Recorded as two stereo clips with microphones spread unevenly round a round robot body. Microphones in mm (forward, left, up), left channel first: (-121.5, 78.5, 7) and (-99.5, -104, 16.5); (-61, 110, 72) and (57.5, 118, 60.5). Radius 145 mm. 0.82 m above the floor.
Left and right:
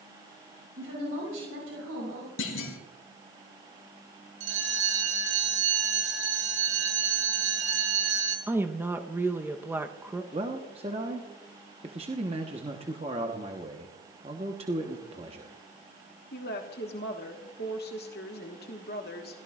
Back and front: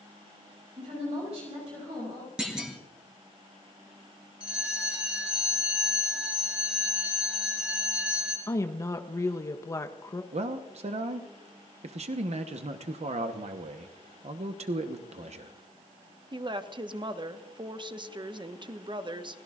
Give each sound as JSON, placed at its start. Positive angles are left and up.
{"t": 0.8, "sound": "a woman speaking", "azimuth_deg": -40, "distance_m": 6.5}
{"t": 2.4, "sound": "a clunk", "azimuth_deg": 85, "distance_m": 3.0}
{"t": 4.4, "sound": "a bell", "azimuth_deg": -75, "distance_m": 2.0}
{"t": 8.5, "sound": "a woman speaking", "azimuth_deg": -150, "distance_m": 0.8}
{"t": 10.3, "sound": "a man speaking", "azimuth_deg": -15, "distance_m": 0.9}
{"t": 16.3, "sound": "a woman speaking", "azimuth_deg": 50, "distance_m": 1.3}